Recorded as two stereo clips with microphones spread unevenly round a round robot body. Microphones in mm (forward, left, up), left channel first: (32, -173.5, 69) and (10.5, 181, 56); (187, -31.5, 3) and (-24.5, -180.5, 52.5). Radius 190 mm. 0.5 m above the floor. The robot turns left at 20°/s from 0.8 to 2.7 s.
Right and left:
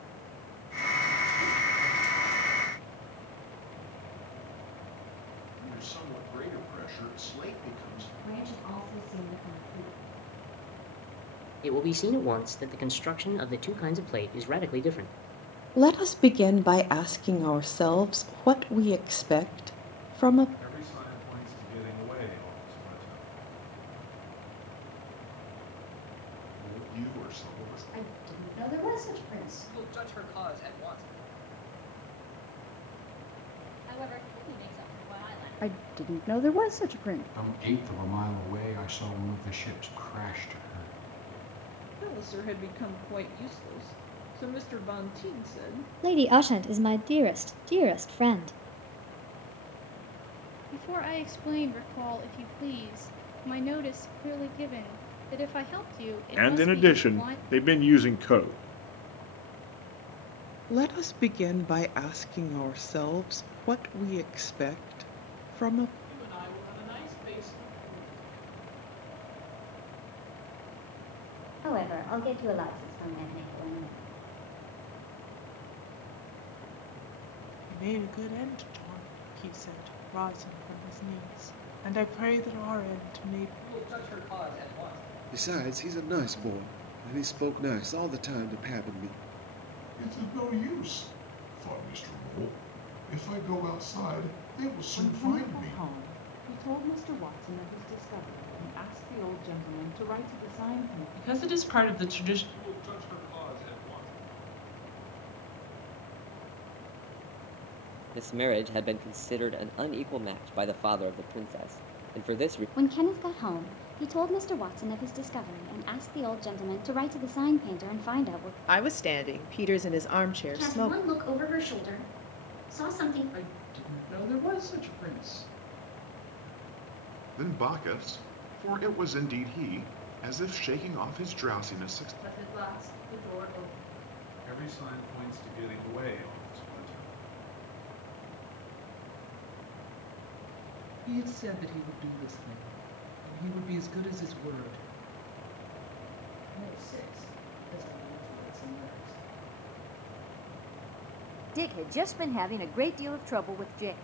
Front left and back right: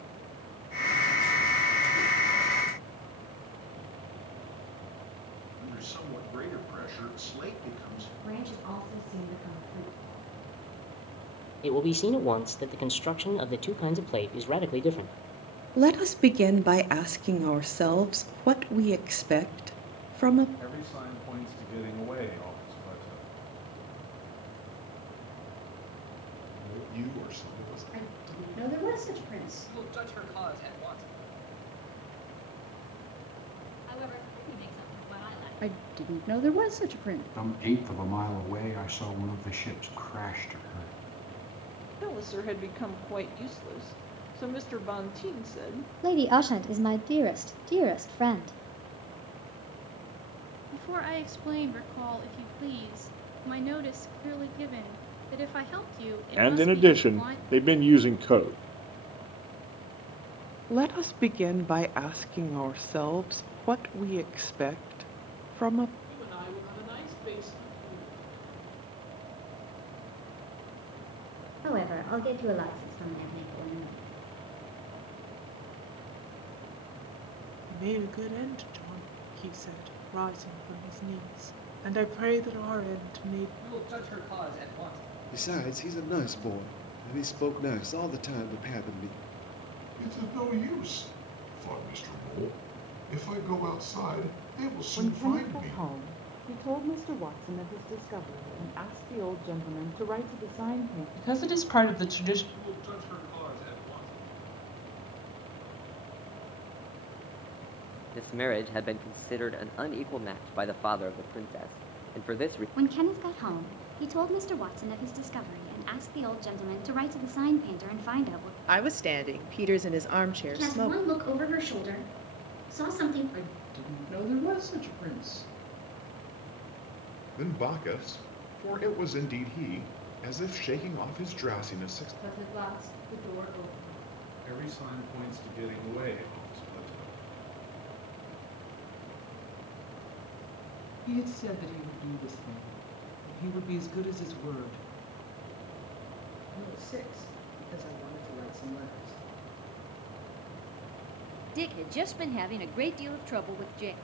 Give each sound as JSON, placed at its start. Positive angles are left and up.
{"t": 5.6, "sound": "a man speaking", "azimuth_deg": -120, "distance_m": 7.5}
{"t": 8.2, "sound": "a woman speaking", "azimuth_deg": -110, "distance_m": 6.5}
{"t": 11.6, "sound": "a man speaking", "azimuth_deg": -25, "distance_m": 1.5}
{"t": 15.8, "sound": "a woman speaking", "azimuth_deg": -150, "distance_m": 1.0}
{"t": 20.6, "sound": "a man speaking", "azimuth_deg": -45, "distance_m": 4.0}
{"t": 26.5, "sound": "a man speaking", "azimuth_deg": -85, "distance_m": 7.0}
{"t": 27.9, "sound": "a woman speaking", "azimuth_deg": -95, "distance_m": 10.0}
{"t": 29.7, "sound": "a man speaking", "azimuth_deg": -140, "distance_m": 3.5}
{"t": 33.9, "sound": "a woman speaking", "azimuth_deg": 15, "distance_m": 5.0}
{"t": 35.6, "sound": "a woman speaking", "azimuth_deg": -165, "distance_m": 0.7}
{"t": 37.4, "sound": "a man speaking", "azimuth_deg": -45, "distance_m": 4.5}
{"t": 42.0, "sound": "a woman speaking", "azimuth_deg": -40, "distance_m": 1.6}
{"t": 46.0, "sound": "a woman speaking", "azimuth_deg": 135, "distance_m": 0.8}
{"t": 50.7, "sound": "a woman speaking", "azimuth_deg": -140, "distance_m": 1.4}
{"t": 56.4, "sound": "a man speaking", "azimuth_deg": -70, "distance_m": 1.0}
{"t": 60.7, "sound": "a woman speaking", "azimuth_deg": -45, "distance_m": 0.8}
{"t": 66.1, "sound": "a woman speaking", "azimuth_deg": -70, "distance_m": 8.0}
{"t": 71.6, "sound": "a woman speaking", "azimuth_deg": -95, "distance_m": 2.5}
{"t": 77.7, "sound": "a woman speaking", "azimuth_deg": -110, "distance_m": 1.1}
{"t": 83.6, "sound": "a man speaking", "azimuth_deg": -85, "distance_m": 5.0}
{"t": 85.3, "sound": "a man speaking", "azimuth_deg": 45, "distance_m": 1.3}
{"t": 90.0, "sound": "a man speaking", "azimuth_deg": -140, "distance_m": 5.0}
{"t": 95.0, "sound": "a woman speaking", "azimuth_deg": -55, "distance_m": 1.6}
{"t": 101.2, "sound": "a woman speaking", "azimuth_deg": -40, "distance_m": 3.0}
{"t": 102.5, "sound": "a man speaking", "azimuth_deg": -120, "distance_m": 7.0}
{"t": 108.2, "sound": "a man speaking", "azimuth_deg": 70, "distance_m": 0.7}
{"t": 112.8, "sound": "a woman speaking", "azimuth_deg": -165, "distance_m": 1.5}
{"t": 118.7, "sound": "a woman speaking", "azimuth_deg": -115, "distance_m": 0.8}
{"t": 120.5, "sound": "a woman speaking", "azimuth_deg": -95, "distance_m": 9.0}
{"t": 123.3, "sound": "a woman speaking", "azimuth_deg": -90, "distance_m": 6.5}
{"t": 127.4, "sound": "a man speaking", "azimuth_deg": 65, "distance_m": 2.0}
{"t": 132.2, "sound": "a woman speaking", "azimuth_deg": -85, "distance_m": 8.0}
{"t": 134.4, "sound": "a man speaking", "azimuth_deg": -90, "distance_m": 9.5}
{"t": 141.1, "sound": "a woman speaking", "azimuth_deg": 30, "distance_m": 4.5}
{"t": 146.5, "sound": "a man speaking", "azimuth_deg": -55, "distance_m": 6.5}
{"t": 151.6, "sound": "a woman speaking", "azimuth_deg": 165, "distance_m": 0.8}